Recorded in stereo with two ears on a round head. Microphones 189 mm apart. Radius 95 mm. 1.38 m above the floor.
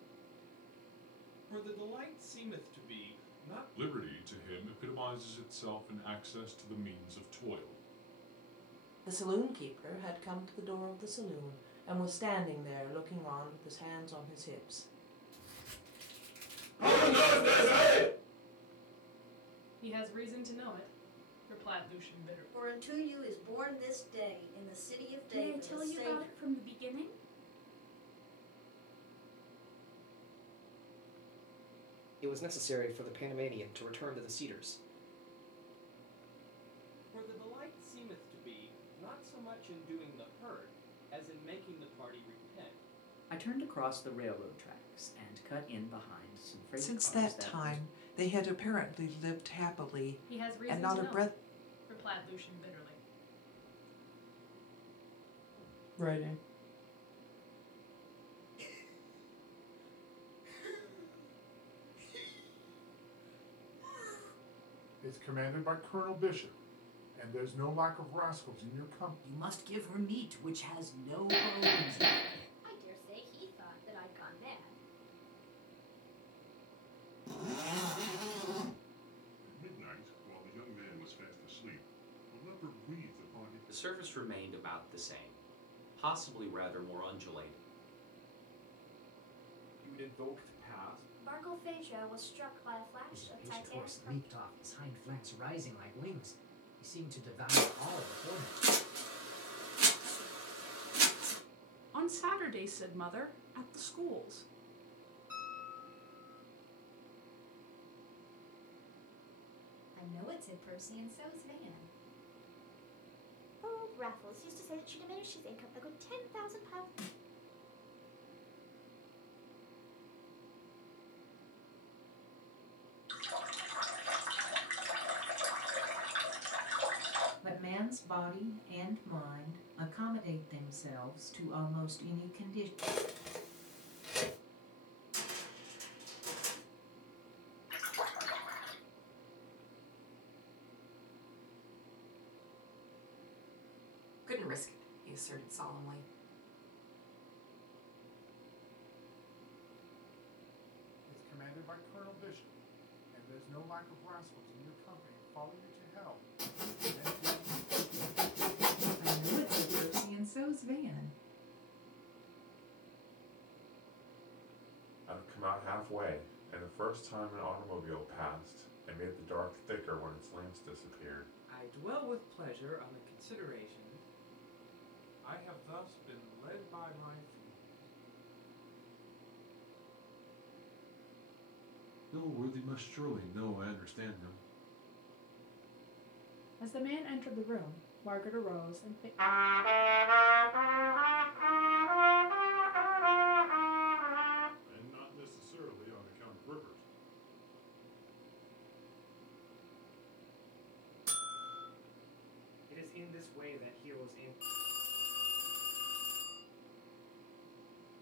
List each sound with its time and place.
1.5 s a man speaking: 45° right (ahead or behind), 1.0 m
3.8 s a man speaking: 75° right (ahead or behind), 0.9 m
9.1 s a woman speaking: 20° right (ahead or behind), 0.7 m
15.3 s a crack: 65° right (ahead or behind), 1.8 m
16.8 s a shout: 70° right (ahead or behind), 1.9 m
19.8 s a woman speaking: 65° right (ahead or behind), 1.9 m
22.5 s a woman speaking: 75° right (ahead or behind), 1.6 m
25.3 s a woman speaking: 65° right (ahead or behind), 0.8 m
32.2 s a man speaking: 30° right (ahead or behind), 0.7 m
37.1 s a man speaking: 25° right (ahead or behind), 0.7 m
43.3 s a man speaking: 40° left (ahead or behind), 0.7 m
46.8 s a woman speaking: 75° left (ahead or behind), 0.6 m
50.3 s a woman speaking: 60° left (ahead or behind), 0.9 m
53.5 s writing: 10° left (ahead or behind), 0.5 m
58.6 s a gasp: 75° right (ahead or behind), 1.6 m
65.0 s a man speaking: 45° right (ahead or behind), 1.0 m
69.2 s a man speaking: 80° right, 0.8 m
71.3 s hammering: 20° right (ahead or behind), 0.8 m
72.6 s a woman speaking: 65° right (ahead or behind), 1.9 m
77.3 s a zipper: 20° right (ahead or behind), 0.5 m
79.4 s a man speaking: 50° right (ahead or behind), 1.2 m
83.7 s a man speaking: 55° right (ahead or behind), 1.0 m
89.8 s a man speaking: 75° right (ahead or behind), 1.7 m
91.2 s a woman speaking: 70° right (ahead or behind), 1.2 m
93.1 s a man speaking: 60° right (ahead or behind), 2 m
97.5 s chopping: 70° right (ahead or behind), 0.7 m
101.9 s a woman speaking: 70° right (ahead or behind), 0.5 m
105.3 s a piano: 10° right (ahead or behind), 1.2 m
110.0 s a woman speaking: 60° right (ahead or behind), 2.0 m
113.6 s a woman speaking: 10° right (ahead or behind), 0.7 m
117.0 s a snare drum: 65° left (ahead or behind), 0.6 m
123.1 s a running tap: 35° right (ahead or behind), 0.7 m
127.4 s a woman speaking: 65° right (ahead or behind), 1.6 m
132.8 s cutlery clinking: centre (ahead or behind), 0.6 m
135.1 s a cupboard door: 70° right (ahead or behind), 1.2 m
137.7 s a splash: 35° left (ahead or behind), 1.2 m
144.3 s a woman speaking: 70° right (ahead or behind), 1.6 m
151.1 s a man speaking: 15° left (ahead or behind), 0.8 m
156.4 s sawing: 5° right (ahead or behind), 1.1 m
159.0 s a woman speaking: 60° right (ahead or behind), 1.6 m
165.1 s a man speaking: 35° right (ahead or behind), 1.1 m
171.5 s a man speaking: 70° right (ahead or behind), 1.3 m
175.2 s a man speaking: 80° right, 1.1 m
182.1 s a man speaking: 75° right (ahead or behind), 0.6 m
186.6 s a woman speaking: 25° left (ahead or behind), 0.5 m
189.2 s a trumpet: 80° right, 1.6 m
194.7 s a man speaking: 55° right (ahead or behind), 0.9 m
201.1 s a buzzer: 45° right (ahead or behind), 1.6 m
202.7 s a man speaking: 70° right (ahead or behind), 1.3 m
204.4 s a phone ringing: 35° left (ahead or behind), 1.2 m